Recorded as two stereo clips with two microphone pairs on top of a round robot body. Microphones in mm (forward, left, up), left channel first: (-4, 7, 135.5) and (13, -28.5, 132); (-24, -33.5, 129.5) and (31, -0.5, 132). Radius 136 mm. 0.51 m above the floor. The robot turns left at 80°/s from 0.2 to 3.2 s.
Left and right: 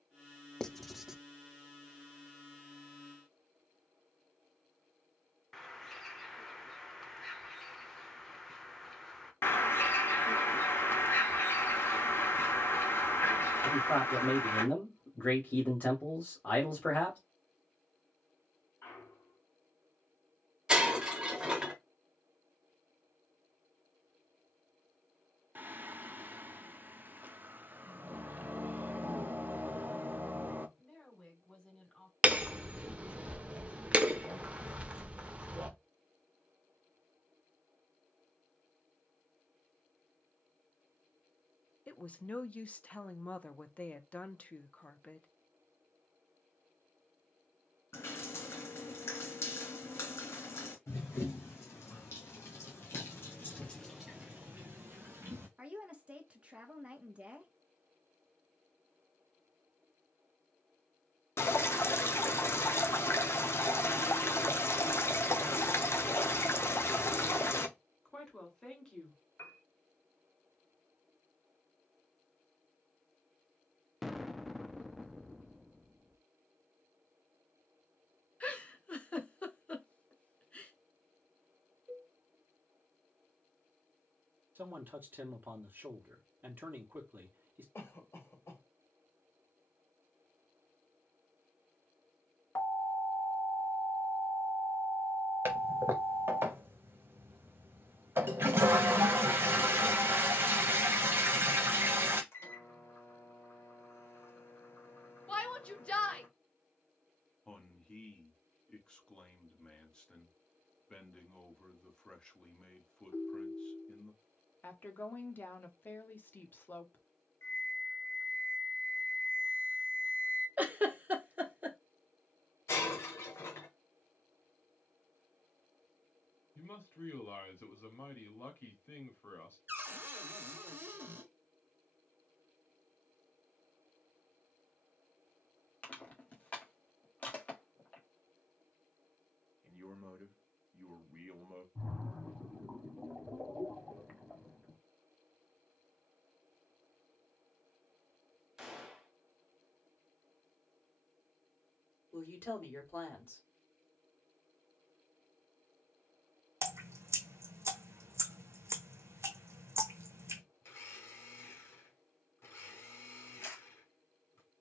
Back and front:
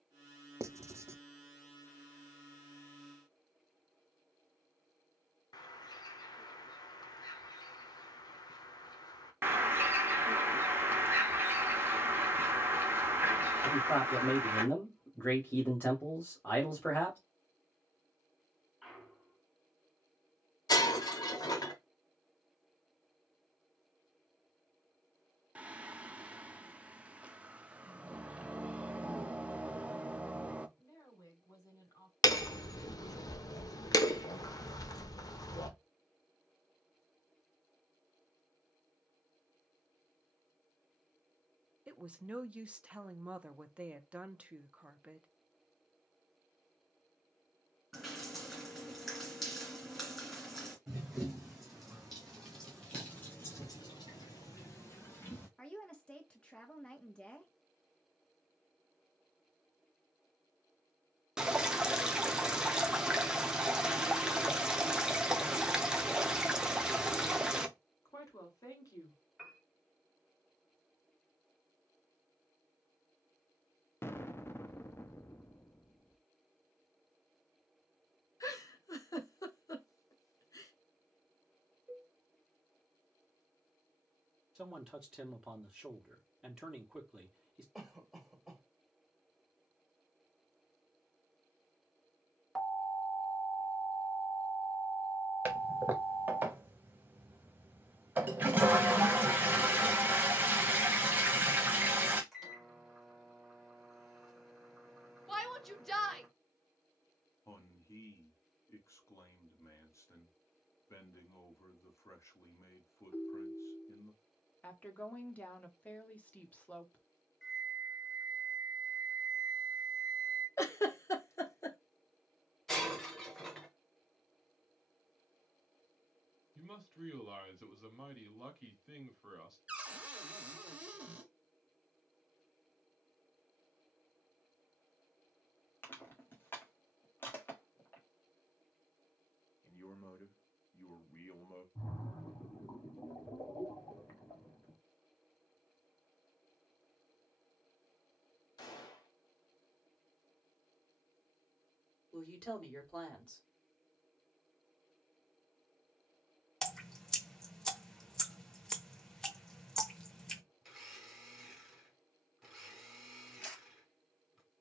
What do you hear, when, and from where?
0.6 s writing: 45° left, 0.6 m; by 1.2 s 5° right, 0.6 m
5.5 s a bird: 160° right, 0.8 m
9.4 s a bird: 90° left, 1.0 m
13.6 s a man speaking: 155° left, 1.7 m
18.8 s a clunk: 120° left, 2.5 m
20.7 s breaking glass: 135° right, 1.1 m
25.6 s singing: 40° right, 0.7 m
30.8 s a woman speaking: 175° right, 3 m
32.2 s hammering: 125° right, 0.8 m
41.9 s a woman speaking: 90° left, 0.9 m
47.9 s dripping: 120° left, 2.5 m
50.9 s running footsteps: 115° left, 1.9 m; by 55.5 s 90° right, 1.1 m
55.6 s a woman speaking: 90° right, 1.2 m
61.4 s dripping: 110° left, 0.8 m
68.0 s a woman speaking: 170° right, 2.5 m
69.4 s a piano: 115° left, 1.5 m
74.0 s an explosion: 145° right, 0.8 m
78.4 s a giggle: 175° left, 0.8 m
81.9 s a cowbell: 25° right, 1.1 m
84.5 s a man speaking: 55° right, 1.2 m
87.8 s a cough: 125° left, 2.5 m
92.5 s an alarm: 130° left, 2.5 m
95.5 s a toilet flushing: 30° right, 0.5 m
102.3 s a microwave: 125° left, 2 m
105.3 s a shout: 135° left, 1.1 m
107.5 s a man speaking: 175° right, 1.7 m
113.1 s a ringtone: 150° left, 0.8 m
114.6 s a woman speaking: 150° left, 1.3 m
117.4 s a flute: 130° left, 1.1 m
120.6 s a giggle: 110° right, 1.1 m
122.7 s breaking glass: 125° left, 0.8 m
126.5 s a man speaking: 120° left, 2 m
129.7 s a cupboard door: 40° right, 1.2 m
135.8 s crushing: 165° left, 1.7 m
139.6 s a man speaking: 105° right, 1.3 m
141.8 s a splash: 150° right, 1.9 m
148.6 s a gunshot: 140° right, 1.1 m
152.1 s a woman speaking: 140° left, 2.5 m
156.6 s dripping: 65° right, 0.7 m
160.6 s a blender: 120° left, 1.8 m
163.4 s a camera shutter: 140° left, 2 m